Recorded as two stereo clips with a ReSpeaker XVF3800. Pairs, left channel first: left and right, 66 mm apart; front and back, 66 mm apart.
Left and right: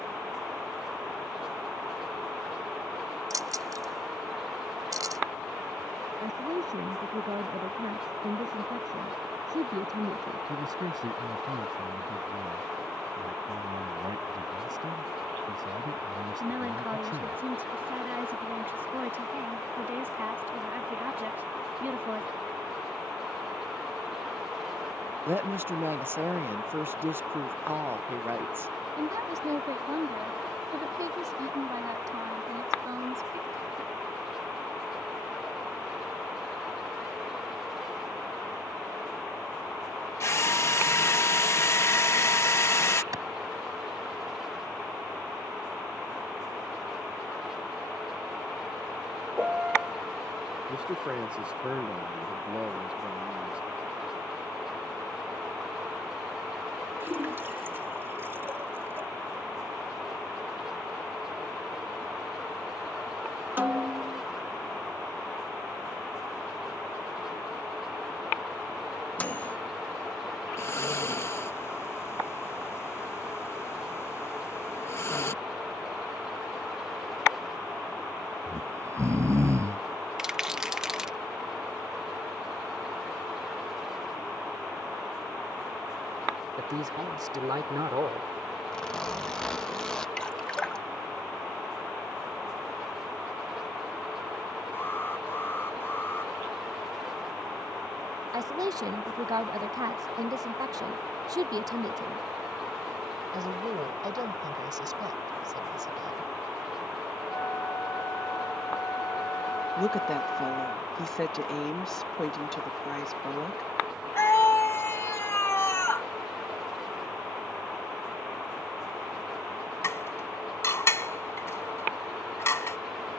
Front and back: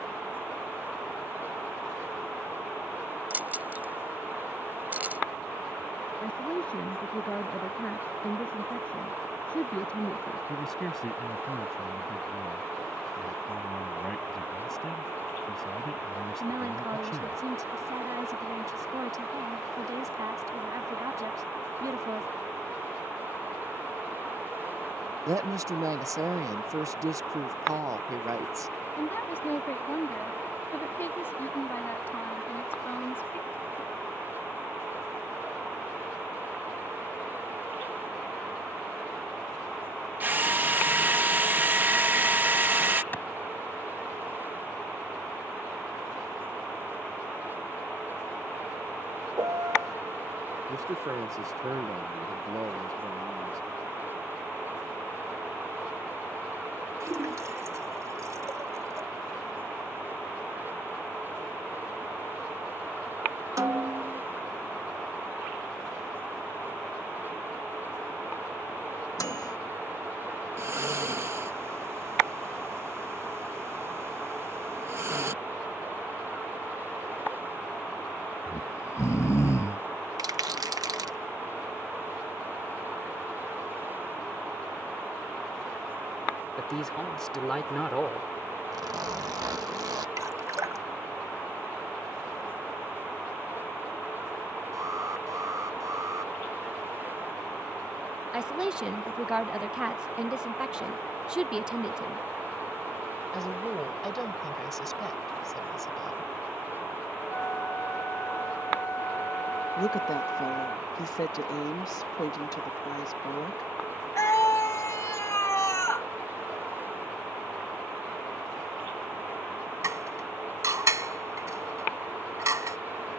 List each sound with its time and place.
3.3 s keys jangling: 120° right
6.2 s a woman speaking: 70° right
10.5 s a man speaking: 85° right
16.4 s a woman speaking: 150° right
25.3 s a woman speaking: 145° right
29.0 s a woman speaking: 55° right
40.2 s a drill: 125° left
43.1 s a clap: 60° right
49.4 s a piano: 165° right
50.7 s a man speaking: 160° right
57.0 s a splash: 145° right
63.6 s a snare drum: 150° right
69.2 s a microwave: 20° left
70.6 s snoring: 135° left
78.5 s snoring: 45° right
80.2 s a rattle: 170° right
86.6 s a man speaking: 85° right
88.7 s a zipper: 170° left
90.2 s dripping: 165° left
94.7 s an alarm: 145° left
98.3 s a woman speaking: 105° right
103.3 s a woman speaking: 85° right
107.3 s a flute: 45° left
109.8 s a woman speaking: 5° left
114.2 s a scream: 40° left
119.8 s dishes clattering: 140° left